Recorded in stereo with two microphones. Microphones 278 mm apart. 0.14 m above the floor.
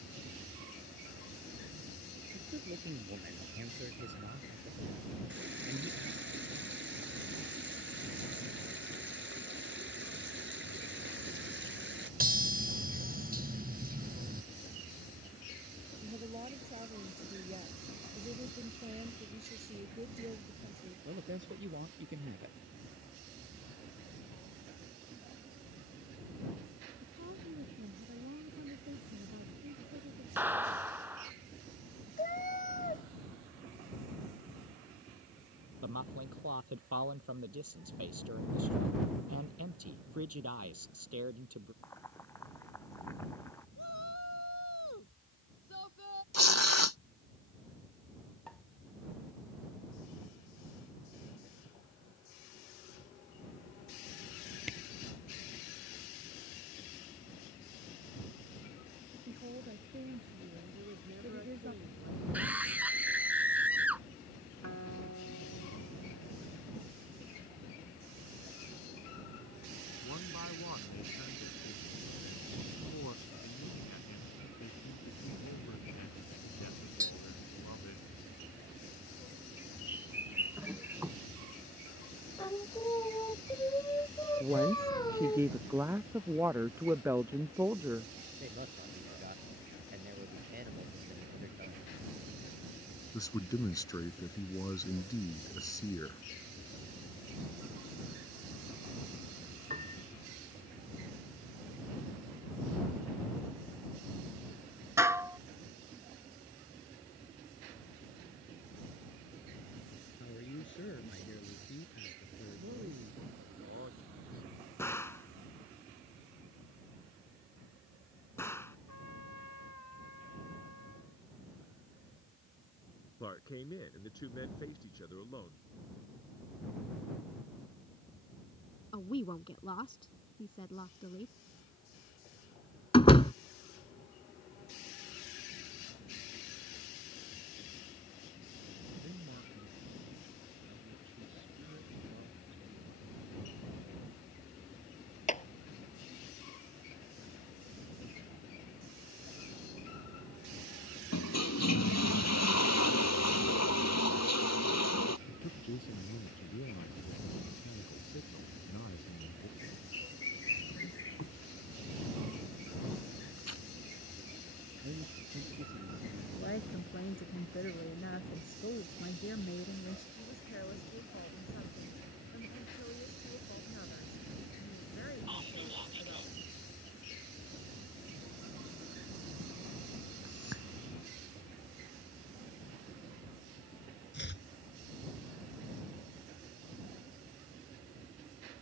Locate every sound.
2.3 s a man speaking: 40° right (ahead or behind)
5.3 s a running tap: 45° right (ahead or behind)
12.2 s a chime: 30° right (ahead or behind)
16.0 s a woman speaking: 25° right (ahead or behind)
21.1 s a woman speaking: 45° right (ahead or behind)
27.0 s a woman speaking: 50° right (ahead or behind)
30.4 s a gunshot: 5° right (ahead or behind)
32.2 s a cat meowing: 30° left (ahead or behind)
35.8 s a man speaking: 60° right (ahead or behind)
41.8 s boiling: 10° left (ahead or behind)
43.8 s a shout: 75° left (ahead or behind)
46.3 s tearing paper: 65° right (ahead or behind)
48.5 s a pop: 5° left (ahead or behind)
54.7 s a camera shutter: centre (ahead or behind)
59.3 s a woman speaking: 40° right (ahead or behind)
60.7 s a woman speaking: 50° right (ahead or behind)
62.3 s a scream: 5° right (ahead or behind)
64.6 s a guitar: 75° left (ahead or behind)
70.0 s a man speaking: 70° left (ahead or behind)
77.0 s tapping: 10° right (ahead or behind)
79.6 s a bird: 5° right (ahead or behind)
82.4 s singing: 15° left (ahead or behind)
84.4 s a woman speaking: 10° right (ahead or behind)
88.4 s a man speaking: 35° right (ahead or behind)
93.1 s a man speaking: 15° left (ahead or behind)
99.7 s a piano: 30° right (ahead or behind)
105.0 s dishes clattering: 10° right (ahead or behind)
110.2 s a man speaking: 45° left (ahead or behind)
112.6 s a man speaking: 55° right (ahead or behind)
114.8 s a gunshot: 10° left (ahead or behind)
118.9 s a trumpet: 85° left
123.2 s a man speaking: 15° left (ahead or behind)
128.9 s a woman speaking: 20° left (ahead or behind)
132.9 s a door slam: 20° left (ahead or behind)
139.0 s a man speaking: 45° right (ahead or behind)
145.3 s a clap: 25° left (ahead or behind)
151.1 s a toilet flushing: 70° left (ahead or behind)
155.3 s a man speaking: 55° left (ahead or behind)
159.6 s a bird: 55° left (ahead or behind)
163.4 s tearing paper: 65° left (ahead or behind)
164.8 s a man speaking: 45° right (ahead or behind)
166.3 s a woman speaking: 45° left (ahead or behind)
170.2 s a woman speaking: 50° left (ahead or behind)
175.3 s whispering: 20° right (ahead or behind)
180.2 s a whoosh: 60° right (ahead or behind)
184.1 s chopping: 40° left (ahead or behind)